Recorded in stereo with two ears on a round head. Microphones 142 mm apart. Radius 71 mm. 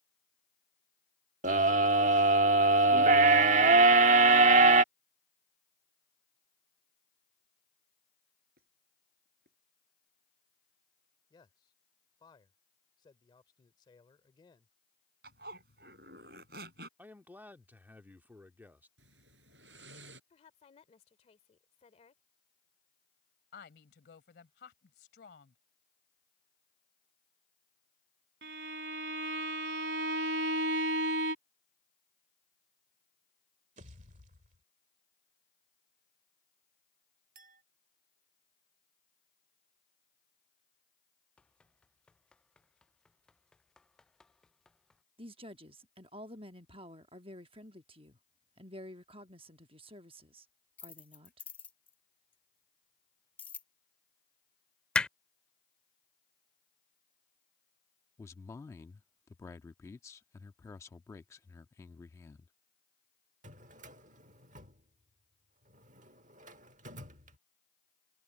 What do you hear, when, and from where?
1.4 s a scream: 50° right (ahead or behind)
8.6 s a squeak: 65° right (ahead or behind)
11.3 s a man speaking: 30° left (ahead or behind)
15.2 s a zipper: 70° right (ahead or behind)
17.0 s a man speaking: 10° right (ahead or behind)
19.0 s snoring: 85° right
20.3 s a woman speaking: 40° left (ahead or behind)
23.5 s a woman speaking: 70° left (ahead or behind)
28.4 s a violin: 75° right (ahead or behind)
33.8 s a pop: 50° right (ahead or behind)
37.4 s a clink: 60° right (ahead or behind)
41.4 s running footsteps: 5° left (ahead or behind)
45.2 s a woman speaking: 35° right (ahead or behind)
50.8 s keys jangling: 10° left (ahead or behind)
55.0 s hammering: 5° left (ahead or behind)
58.2 s a man speaking: 15° left (ahead or behind)
63.4 s a drawer: 50° right (ahead or behind)